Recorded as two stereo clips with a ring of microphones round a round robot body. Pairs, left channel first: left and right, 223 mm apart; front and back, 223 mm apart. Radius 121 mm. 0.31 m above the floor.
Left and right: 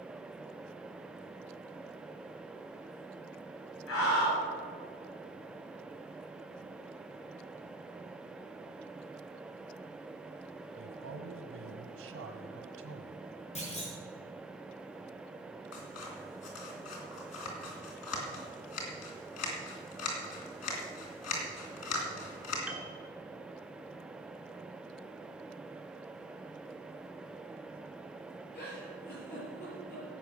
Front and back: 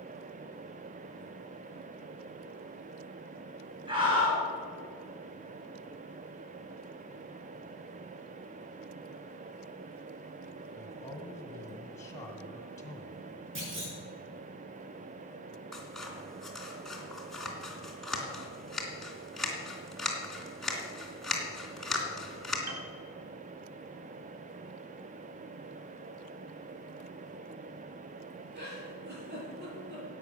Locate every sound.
3.9 s a scream: 110° left, 3.5 m
10.7 s a man speaking: 75° right, 1.8 m
13.6 s a clunk: 150° left, 5.5 m
15.7 s scissors: 90° left, 3 m
22.7 s a piano: 175° right, 1.8 m
28.5 s a giggle: 135° left, 6.5 m